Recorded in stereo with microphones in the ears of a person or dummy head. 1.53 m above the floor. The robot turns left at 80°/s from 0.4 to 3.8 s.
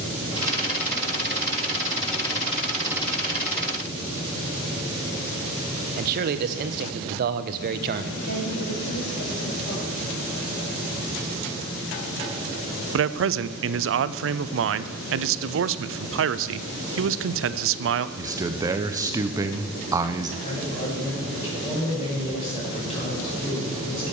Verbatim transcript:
And surely this instinct of the dog is very charming. But at present, in his odd frame of mind and its divorcement from piracy, he was content to smile. He stood there, stooping, eyes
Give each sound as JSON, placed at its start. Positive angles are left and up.
{"t": 6.0, "sound": "a man speaking", "side_deg": -55, "distance_m": 0.9}
{"t": 8.2, "sound": "a woman speaking", "side_deg": 70, "distance_m": 3.5}
{"t": 12.9, "sound": "a man speaking", "side_deg": -70, "distance_m": 0.5}
{"t": 18.2, "sound": "a man speaking", "side_deg": -15, "distance_m": 0.5}
{"t": 20.4, "sound": "a man speaking", "side_deg": 35, "distance_m": 6.5}